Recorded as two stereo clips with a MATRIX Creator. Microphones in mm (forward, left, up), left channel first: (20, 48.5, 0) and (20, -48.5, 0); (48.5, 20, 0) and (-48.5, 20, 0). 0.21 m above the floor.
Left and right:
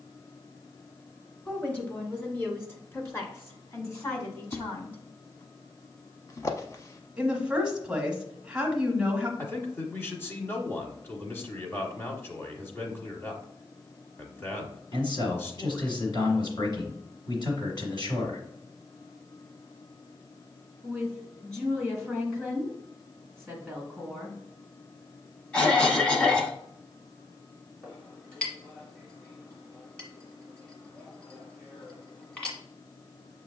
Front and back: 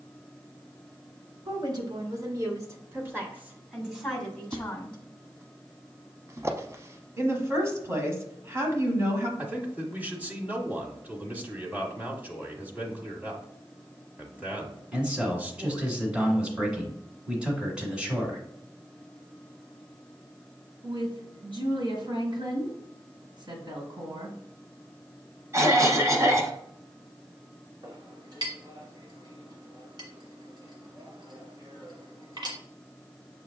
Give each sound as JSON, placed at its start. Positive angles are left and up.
{"t": 1.4, "sound": "a woman speaking", "azimuth_deg": 160, "distance_m": 1.9}
{"t": 4.5, "sound": "a thud", "azimuth_deg": 135, "distance_m": 0.6}
{"t": 7.2, "sound": "a woman speaking", "azimuth_deg": -160, "distance_m": 1.1}
{"t": 9.4, "sound": "a man speaking", "azimuth_deg": 125, "distance_m": 1.1}
{"t": 14.9, "sound": "a man speaking", "azimuth_deg": 100, "distance_m": 1.8}
{"t": 20.8, "sound": "a woman speaking", "azimuth_deg": 175, "distance_m": 1.8}
{"t": 25.5, "sound": "a cough", "azimuth_deg": 160, "distance_m": 1.1}
{"t": 27.8, "sound": "a clink", "azimuth_deg": 165, "distance_m": 1.5}